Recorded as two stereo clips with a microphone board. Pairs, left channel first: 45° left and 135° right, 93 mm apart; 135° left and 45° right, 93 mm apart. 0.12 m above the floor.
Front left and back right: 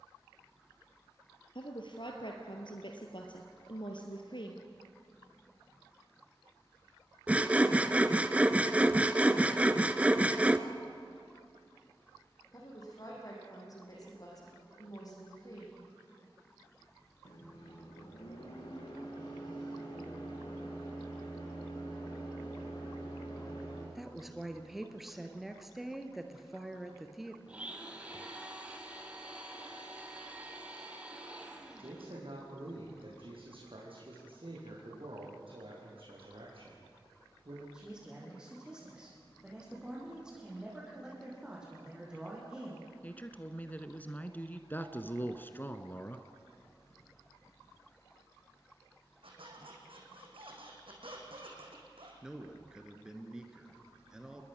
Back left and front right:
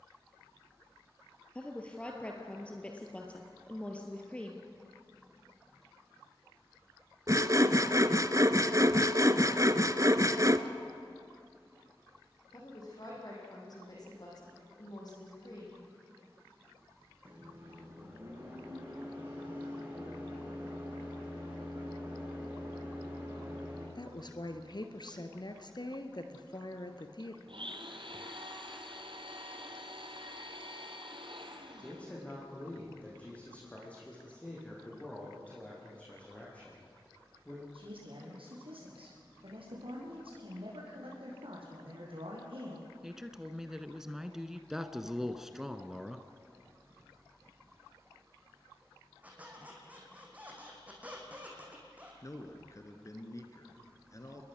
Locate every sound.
1.6 s a woman speaking: 60° left, 2.5 m
7.3 s sawing: 70° right, 0.8 m
12.5 s a woman speaking: 95° left, 6.5 m
17.2 s a microwave: 25° left, 8 m
23.9 s a woman speaking: 140° left, 2 m
27.5 s a blender: 60° right, 2.5 m
31.8 s a man speaking: 150° right, 5.5 m
37.7 s a man speaking: 55° right, 5.5 m
43.0 s a woman speaking: 30° left, 1.1 m
44.7 s a man speaking: 35° left, 1.1 m
49.2 s a squeak: 120° right, 4 m
52.2 s a man speaking: 145° left, 2 m